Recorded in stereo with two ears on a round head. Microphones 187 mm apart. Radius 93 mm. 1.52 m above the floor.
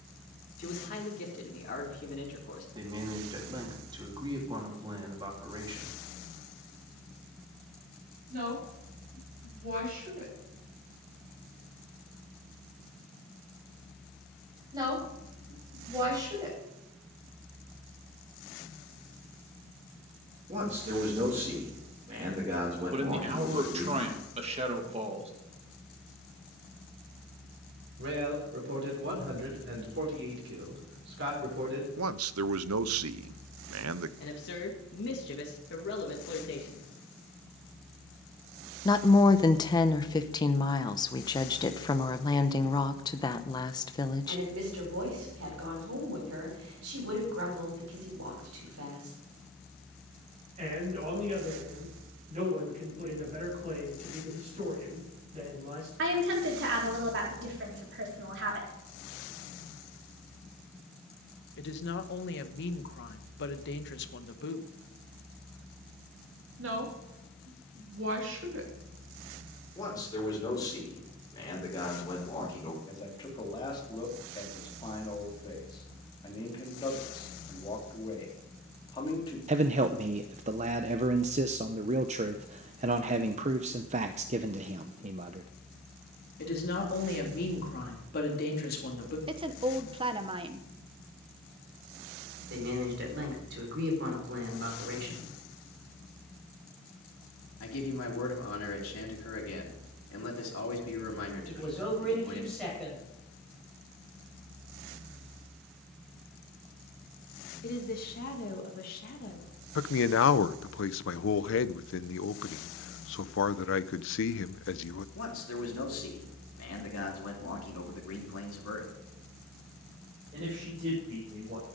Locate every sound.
0.6 s a man speaking: 40° left (ahead or behind), 3.5 m
2.8 s a man speaking: 25° right (ahead or behind), 3 m
8.3 s a woman speaking: 45° right (ahead or behind), 8.5 m
14.7 s a woman speaking: 20° right (ahead or behind), 7.5 m
20.5 s a man speaking: 35° right (ahead or behind), 3 m
22.9 s a man speaking: 35° right (ahead or behind), 2 m
28.0 s a man speaking: 65° right (ahead or behind), 4.5 m
32.0 s a man speaking: 80° right, 0.7 m
34.2 s a man speaking: 60° left (ahead or behind), 2 m
38.9 s a woman speaking: 20° left (ahead or behind), 0.8 m
44.3 s a woman speaking: 80° right, 6 m
50.6 s a man speaking: 35° right (ahead or behind), 8.5 m
56.0 s a woman speaking: 65° right (ahead or behind), 4 m
61.6 s a woman speaking: 60° left (ahead or behind), 1.2 m
66.6 s a woman speaking: 70° right (ahead or behind), 3 m
69.8 s a man speaking: 20° left (ahead or behind), 5.5 m
72.9 s a man speaking: 25° left (ahead or behind), 3.5 m
79.5 s a man speaking: 35° right (ahead or behind), 0.7 m
86.4 s a woman speaking: 50° left (ahead or behind), 3 m
89.3 s a woman speaking: 25° right (ahead or behind), 1.2 m
92.5 s a man speaking: 60° right (ahead or behind), 4.5 m
97.6 s a man speaking: 80° left, 3.5 m
101.5 s a man speaking: 5° left (ahead or behind), 8.5 m
107.6 s a woman speaking: 50° left (ahead or behind), 2.5 m
109.8 s a man speaking: 65° left (ahead or behind), 0.6 m
115.2 s a man speaking: 80° left, 2.5 m
120.3 s a man speaking: 35° right (ahead or behind), 7 m